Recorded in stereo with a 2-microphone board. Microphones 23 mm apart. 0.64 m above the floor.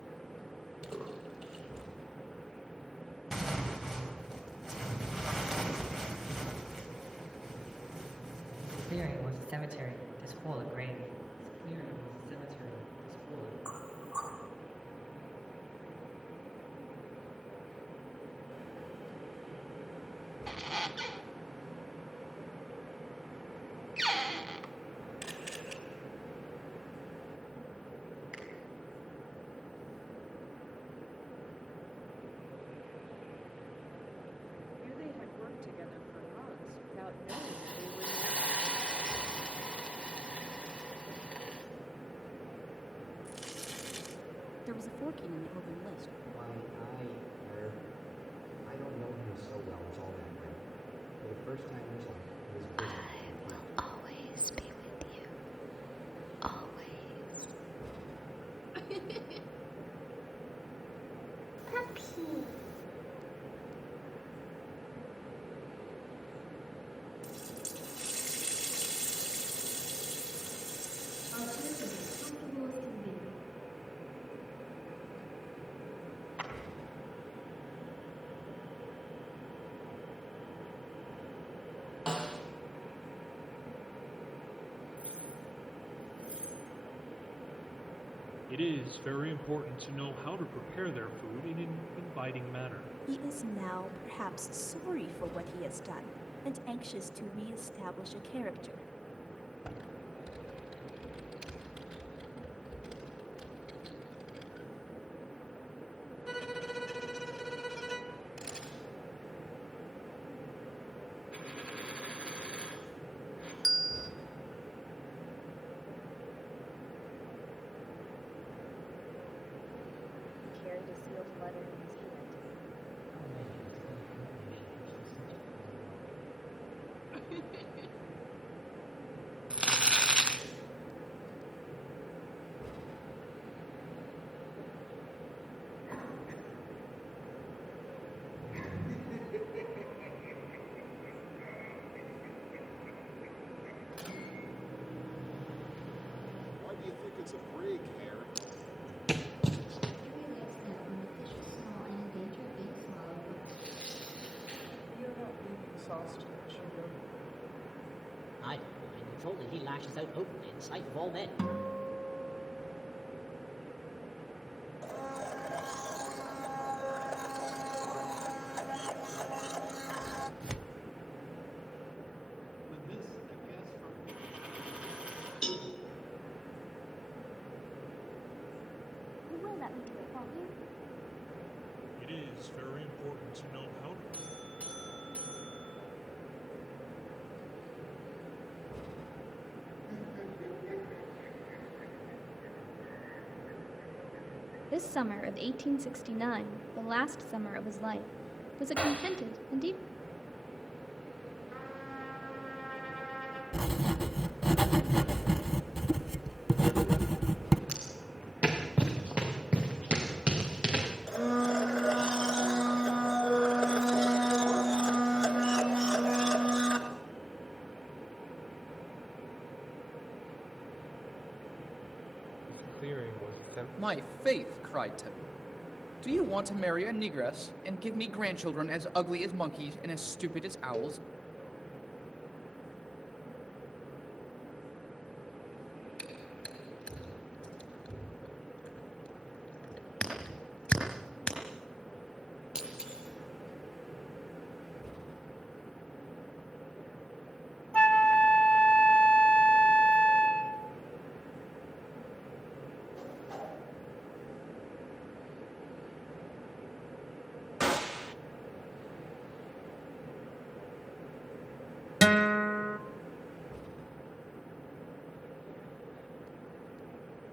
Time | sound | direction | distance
0.8 | a splash | 35° right (ahead or behind) | 6 m
3.3 | tearing paper | 15° right (ahead or behind) | 4.5 m
8.6 | a man speaking | 75° right (ahead or behind) | 4 m
11.4 | a man speaking | 40° right (ahead or behind) | 8.5 m
13.7 | knocking | 50° right (ahead or behind) | 7 m
20.5 | a squeak | 35° right (ahead or behind) | 0.7 m
25.2 | a camera shutter | 35° right (ahead or behind) | 3.5 m
28.3 | a finger snap | 55° right (ahead or behind) | 5.5 m
34.8 | a woman speaking | 45° right (ahead or behind) | 1.7 m
37.3 | a hiss | 65° right (ahead or behind) | 2.5 m
43.2 | crumpling | 15° right (ahead or behind) | 1.1 m
44.7 | a woman speaking | 10° left (ahead or behind) | 0.7 m
46.3 | a man speaking | 25° right (ahead or behind) | 2.5 m
52.8 | whispering | 45° left (ahead or behind) | 1.1 m
58.7 | laughter | 15° left (ahead or behind) | 1.8 m
61.6 | a child speaking | 35° right (ahead or behind) | 1.5 m
67.2 | a running tap | 30° right (ahead or behind) | 2.5 m
71.3 | a woman speaking | 45° left (ahead or behind) | 7 m
76.4 | a clap | 80° right | 3.5 m
82.1 | a snare drum | 25° right (ahead or behind) | 4 m
85.0 | keys jangling | 75° right (ahead or behind) | 4.5 m
88.5 | a man speaking | 55° right (ahead or behind) | 1.0 m
93.1 | a woman speaking | 15° left (ahead or behind) | 1.2 m
99.6 | typing on a keyboard | 40° right (ahead or behind) | 3.5 m
106.3 | a violin | 20° right (ahead or behind) | 1.4 m
108.4 | a camera shutter | 45° right (ahead or behind) | 9.5 m
111.3 | a dropped coin | 55° right (ahead or behind) | 3.5 m
113.6 | a bell | 10° left (ahead or behind) | 0.6 m
120.4 | a woman speaking | 35° left (ahead or behind) | 1.9 m
123.1 | a man speaking | 55° right (ahead or behind) | 3 m
127.1 | laughter | 35° left (ahead or behind) | 1.6 m
129.5 | crumpling | 50° right (ahead or behind) | 1.4 m
135.9 | a cough | 35° left (ahead or behind) | 6.5 m
138.9 | laughter | 5° left (ahead or behind) | 8.5 m
143.9 | a microwave | 75° right (ahead or behind) | 7 m
146.6 | a man speaking | 15° right (ahead or behind) | 1.5 m
148.3 | footsteps | 40° left (ahead or behind) | 1.2 m
150.0 | a woman speaking | 80° right | 9 m
153.4 | tearing paper | 65° right (ahead or behind) | 8.5 m
154.9 | a woman speaking | 25° right (ahead or behind) | 3 m
158.4 | a man speaking | 30° right (ahead or behind) | 1.7 m
161.4 | a guitar | 25° right (ahead or behind) | 3.5 m
164.8 | a blender | 30° left (ahead or behind) | 0.5 m
170.4 | tearing paper | 45° right (ahead or behind) | 0.8 m
172.7 | a man speaking | 50° right (ahead or behind) | 5.5 m
174.1 | a dropped coin | 75° right (ahead or behind) | 5 m
175.4 | a cowbell | 40° left (ahead or behind) | 1.8 m
179.3 | a woman speaking | 60° left (ahead or behind) | 1.3 m
182.0 | a man speaking | 10° right (ahead or behind) | 1.6 m
184.1 | a buzzer | 80° right | 6 m
189.9 | laughter | 20° right (ahead or behind) | 9.5 m
194.7 | a woman speaking | 30° right (ahead or behind) | 0.8 m
198.8 | a gunshot | 60° left (ahead or behind) | 1.2 m
201.5 | a trumpet | centre (ahead or behind) | 5.5 m
203.5 | writing | 5° left (ahead or behind) | 0.9 m
207.7 | footsteps | 80° right | 3.5 m
211.1 | a blender | 30° left (ahead or behind) | 1.8 m
222.5 | a man speaking | 70° right (ahead or behind) | 1.5 m
223.8 | a man speaking | 20° right (ahead or behind) | 0.7 m
230.7 | a cowbell | 25° left (ahead or behind) | 1.3 m
236.0 | chewing | 45° left (ahead or behind) | 4.5 m
242.6 | breaking glass | 30° right (ahead or behind) | 8 m
247.7 | a flute | 65° left (ahead or behind) | 0.6 m
253.0 | a whoosh | 45° right (ahead or behind) | 5.5 m
257.6 | a gunshot | 25° left (ahead or behind) | 0.7 m
262.0 | a guitar | 15° left (ahead or behind) | 0.9 m